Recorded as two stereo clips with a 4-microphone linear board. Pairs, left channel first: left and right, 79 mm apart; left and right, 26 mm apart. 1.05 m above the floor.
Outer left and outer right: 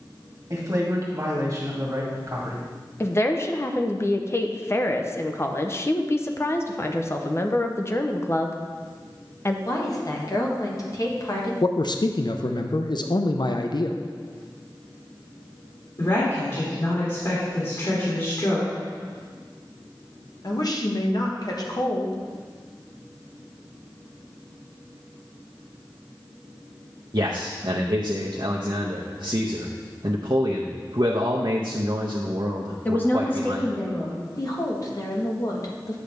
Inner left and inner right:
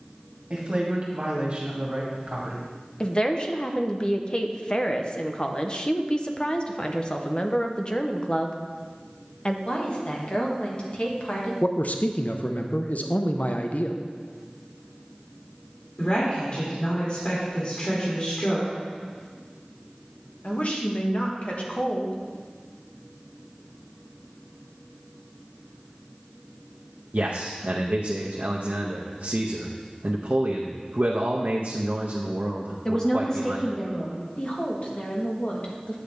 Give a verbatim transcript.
A flagrant violation of the right of property. If there should happen to be a Kate Ferris in college, she would be surprised to find herself a member of the German club. And why is that girl going to take part in... What we're speaking of, remember, is only my idea. The Ratcatcher did not expect this treacherous stroke. I wish you may not catch cold. Yes, that in his age, Alexander, Caesar, and Napoleon, who have all made some noise in the world, there was no mistaking their room. Behold, there in the wood, the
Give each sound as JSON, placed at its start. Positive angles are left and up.
{"t": 0.5, "sound": "a man speaking", "side_deg": -40, "distance_m": 2.0}
{"t": 3.0, "sound": "a woman speaking", "side_deg": 35, "distance_m": 0.6}
{"t": 9.7, "sound": "a woman speaking", "side_deg": 45, "distance_m": 1.4}
{"t": 11.6, "sound": "a man speaking", "side_deg": 65, "distance_m": 0.5}
{"t": 16.0, "sound": "a woman speaking", "side_deg": 60, "distance_m": 2.0}
{"t": 20.4, "sound": "a woman speaking", "side_deg": 55, "distance_m": 1.3}
{"t": 27.1, "sound": "a man speaking", "side_deg": -65, "distance_m": 0.7}
{"t": 32.9, "sound": "a woman speaking", "side_deg": 25, "distance_m": 1.5}
{"t": 34.4, "sound": "a woman speaking", "side_deg": 45, "distance_m": 1.3}